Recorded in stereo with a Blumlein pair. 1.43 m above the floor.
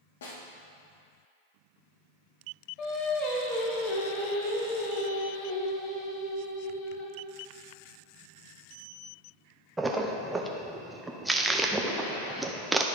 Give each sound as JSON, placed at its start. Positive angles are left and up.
{"t": 0.2, "sound": "a snare drum", "azimuth_deg": 60, "distance_m": 1.5}
{"t": 2.8, "sound": "singing", "azimuth_deg": 35, "distance_m": 1.6}
{"t": 9.8, "sound": "a splash", "azimuth_deg": -10, "distance_m": 0.7}